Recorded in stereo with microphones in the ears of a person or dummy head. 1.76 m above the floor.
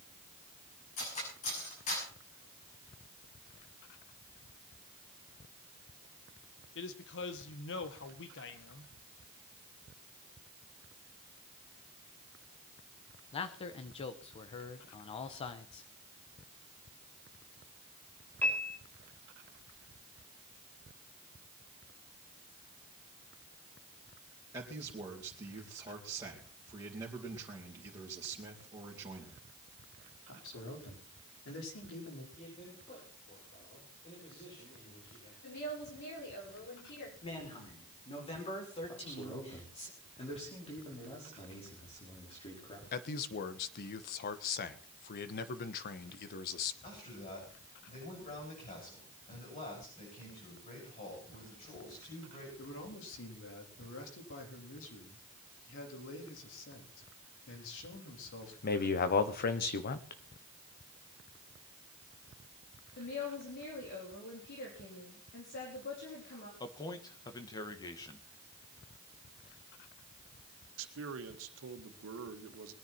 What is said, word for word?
It is because you know how weak I am. Laughter and jokes were heard on all sides. At these words, the youth's heart sank, for he had never been trained either as a smith or a joiner. Eyes were open, and there seemed even that he had been put, poor fellow, in a position in which he had... The meal was nearly over when Peter... Mannheim, November thirteenth. Eyes were open, and there seemed even less uneasiness among the street crowd. At these words, the youth's heart sank, for he had never been trained either as a... After that, they went round the castle, and at last they came to a great hall with the trolls too great. It would almost seem that, arrested by her misery, he had delayed his ascent, and has shown himself... Maybe you have all the friends you want. The meal was nearly over when Peter came in, and said the butcher had come up... A point of interrogation. Experience told the bird it was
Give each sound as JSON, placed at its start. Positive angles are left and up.
{"t": 1.0, "sound": "cutlery clinking", "side_deg": 40, "distance_m": 7.0}
{"t": 6.8, "sound": "a man speaking", "side_deg": 75, "distance_m": 1.8}
{"t": 13.3, "sound": "a man speaking", "side_deg": 30, "distance_m": 1.1}
{"t": 18.4, "sound": "a piano", "side_deg": 10, "distance_m": 3.5}
{"t": 24.5, "sound": "a man speaking", "side_deg": -20, "distance_m": 2.5}
{"t": 30.3, "sound": "a man speaking", "side_deg": 75, "distance_m": 5.0}
{"t": 32.4, "sound": "a man speaking", "side_deg": 45, "distance_m": 8.0}
{"t": 35.4, "sound": "a woman speaking", "side_deg": 55, "distance_m": 6.0}
{"t": 37.2, "sound": "a man speaking", "side_deg": 30, "distance_m": 5.0}
{"t": 38.9, "sound": "a man speaking", "side_deg": 30, "distance_m": 5.0}
{"t": 42.9, "sound": "a man speaking", "side_deg": 55, "distance_m": 1.2}
{"t": 46.8, "sound": "a man speaking", "side_deg": 40, "distance_m": 8.5}
{"t": 52.6, "sound": "a man speaking", "side_deg": 70, "distance_m": 4.0}
{"t": 58.6, "sound": "a man speaking", "side_deg": 50, "distance_m": 1.4}
{"t": 63.0, "sound": "a woman speaking", "side_deg": 60, "distance_m": 3.5}
{"t": 66.6, "sound": "a man speaking", "side_deg": 25, "distance_m": 1.4}
{"t": 70.8, "sound": "a man speaking", "side_deg": -75, "distance_m": 2.0}